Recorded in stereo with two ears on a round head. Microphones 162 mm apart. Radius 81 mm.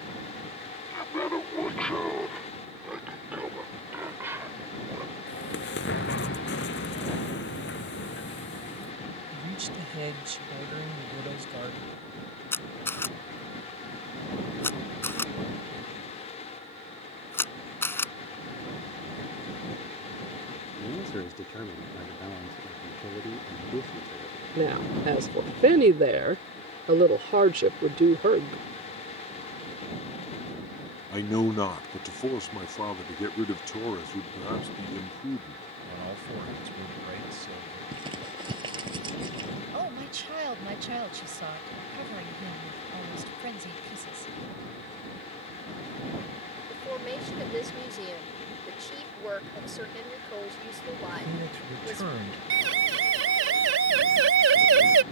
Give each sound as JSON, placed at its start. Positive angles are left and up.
{"t": 0.9, "sound": "laughter", "side_deg": 20}
{"t": 5.3, "sound": "an explosion", "side_deg": 60}
{"t": 9.3, "sound": "a man speaking", "side_deg": -30}
{"t": 12.5, "sound": "a camera shutter", "side_deg": 10}
{"t": 20.8, "sound": "a man speaking", "side_deg": 20}
{"t": 24.6, "sound": "a woman speaking", "side_deg": -45}
{"t": 31.1, "sound": "a man speaking", "side_deg": 20}
{"t": 35.8, "sound": "a man speaking", "side_deg": -55}
{"t": 37.9, "sound": "crumpling", "side_deg": -25}
{"t": 39.7, "sound": "a woman speaking", "side_deg": -45}
{"t": 46.7, "sound": "a woman speaking", "side_deg": 0}
{"t": 51.1, "sound": "a man speaking", "side_deg": -70}
{"t": 52.5, "sound": "a siren", "side_deg": -80}